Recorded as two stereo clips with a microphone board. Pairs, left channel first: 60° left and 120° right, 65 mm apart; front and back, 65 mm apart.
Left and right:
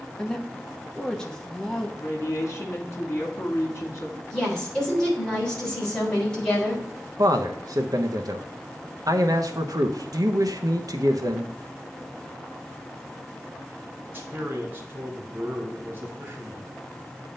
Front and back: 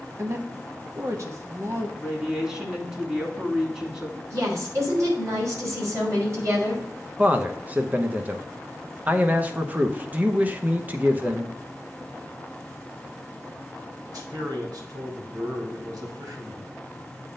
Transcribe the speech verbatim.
And that gorgeous light radiation into the upper regions of... Yes, isn't it nice to see so many together? Father, said Benedetto, I am asked for proof. Do you wish me to give them? Experience told the bird was a fisherman.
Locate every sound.
0.2 s a woman speaking: 140° left, 1.3 m
2.0 s a woman speaking: 105° left, 2.5 m
4.3 s a woman speaking: 140° left, 3.5 m
7.2 s a man speaking: 115° right, 0.8 m
14.1 s a man speaking: 175° right, 2.5 m